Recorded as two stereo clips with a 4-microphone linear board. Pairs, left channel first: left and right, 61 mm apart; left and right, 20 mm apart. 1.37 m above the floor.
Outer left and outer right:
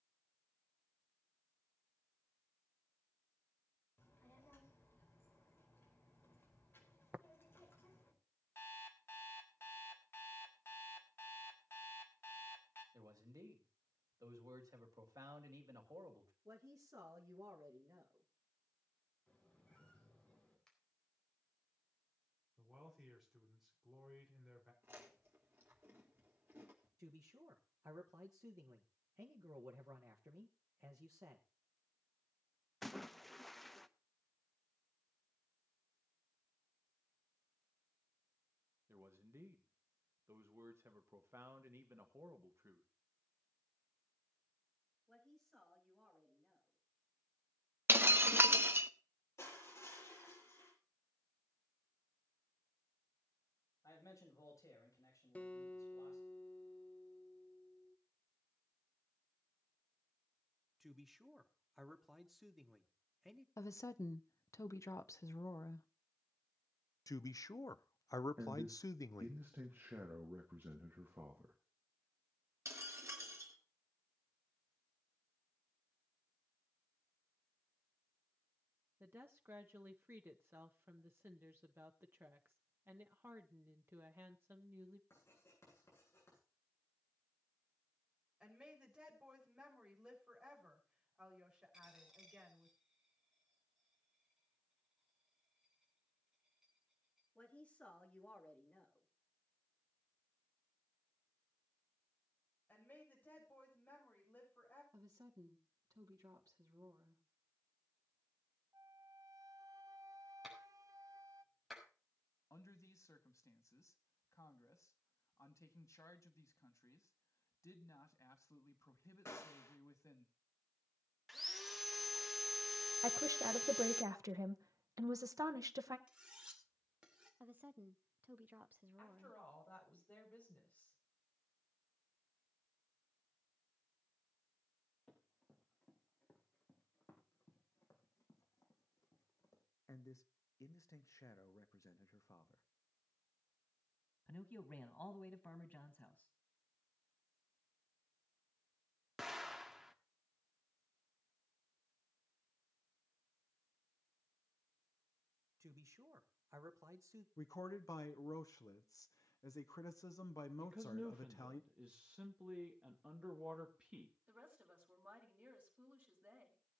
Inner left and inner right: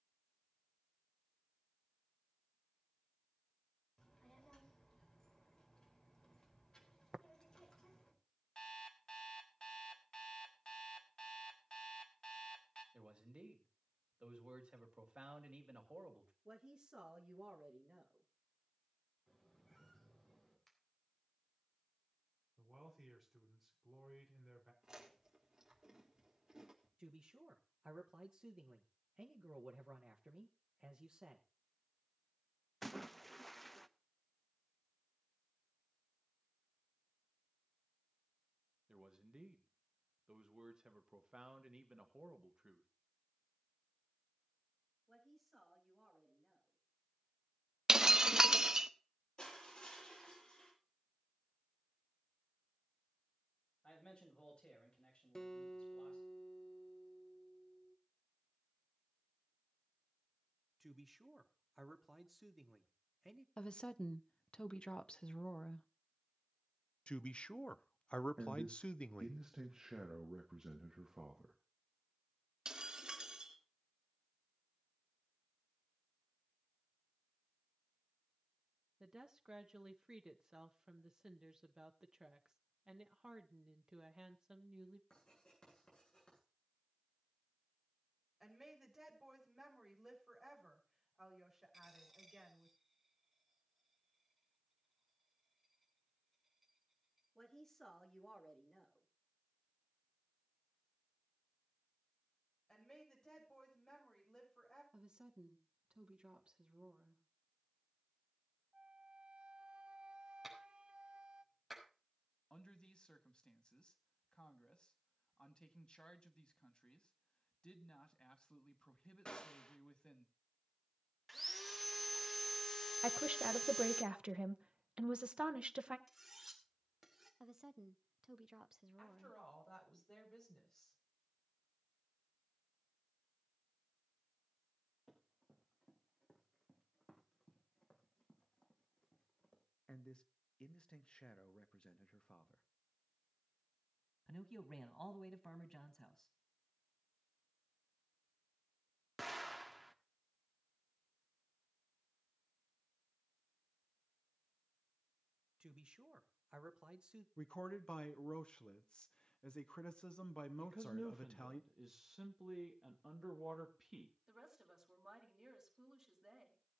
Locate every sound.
4.0 s a child speaking: 40° left (ahead or behind), 4.5 m
7.1 s tapping: 25° right (ahead or behind), 0.5 m
8.6 s an alarm clock: 45° left (ahead or behind), 2 m
12.9 s a man speaking: 85° right, 2.5 m
16.4 s a woman speaking: 55° right (ahead or behind), 1.7 m
19.3 s a squeak: 20° left (ahead or behind), 7 m
20.7 s a finger snap: 10° left (ahead or behind), 4 m
22.6 s a man speaking: 5° right (ahead or behind), 4.5 m
24.8 s chewing: 35° right (ahead or behind), 4 m
27.0 s a man speaking: 70° right (ahead or behind), 1.2 m
32.8 s a splash: centre (ahead or behind), 0.7 m
38.9 s a man speaking: 45° right (ahead or behind), 1.4 m
45.1 s a woman speaking: centre (ahead or behind), 7 m
47.9 s breaking glass: 40° right (ahead or behind), 0.7 m
49.4 s crushing: 45° left (ahead or behind), 9 m
53.8 s a man speaking: 60° left (ahead or behind), 8 m
55.4 s a guitar: 25° left (ahead or behind), 0.8 m
60.8 s a man speaking: 5° right (ahead or behind), 0.9 m
63.6 s a woman speaking: 55° left (ahead or behind), 0.8 m
67.1 s a man speaking: 70° left (ahead or behind), 0.6 m
68.4 s a man speaking: 35° right (ahead or behind), 1.5 m
72.7 s breaking glass: 50° right (ahead or behind), 3.5 m
79.0 s a woman speaking: 40° right (ahead or behind), 0.8 m
85.1 s writing: 45° left (ahead or behind), 9 m
88.4 s a woman speaking: 15° right (ahead or behind), 5 m
91.7 s a dropped coin: 5° right (ahead or behind), 6.5 m
97.3 s a woman speaking: 20° left (ahead or behind), 3 m
102.7 s a woman speaking: 30° left (ahead or behind), 7.5 m
104.9 s a woman speaking: 85° right, 2 m
108.7 s a flute: 70° right (ahead or behind), 0.8 m
110.4 s a clap: centre (ahead or behind), 6 m
112.5 s a man speaking: 60° left (ahead or behind), 1.9 m
119.2 s a gunshot: 50° left (ahead or behind), 1.3 m
121.3 s sawing: centre (ahead or behind), 1.1 m
123.0 s a woman speaking: 65° right (ahead or behind), 1.0 m
126.1 s cutlery clinking: 15° right (ahead or behind), 2.5 m
127.4 s a woman speaking: 30° right (ahead or behind), 0.8 m
129.0 s a woman speaking: 25° left (ahead or behind), 6.5 m
135.1 s running footsteps: 15° left (ahead or behind), 5 m; by 139.6 s 70° left (ahead or behind), 4 m
139.9 s a man speaking: 60° left (ahead or behind), 1.0 m
144.3 s a man speaking: 30° left (ahead or behind), 1.4 m
149.2 s an explosion: 5° right (ahead or behind), 0.9 m
155.6 s a man speaking: 55° right (ahead or behind), 1.0 m
157.4 s a man speaking: 65° left (ahead or behind), 0.7 m
160.6 s a man speaking: 20° right (ahead or behind), 1.4 m
164.3 s a woman speaking: 25° right (ahead or behind), 6.5 m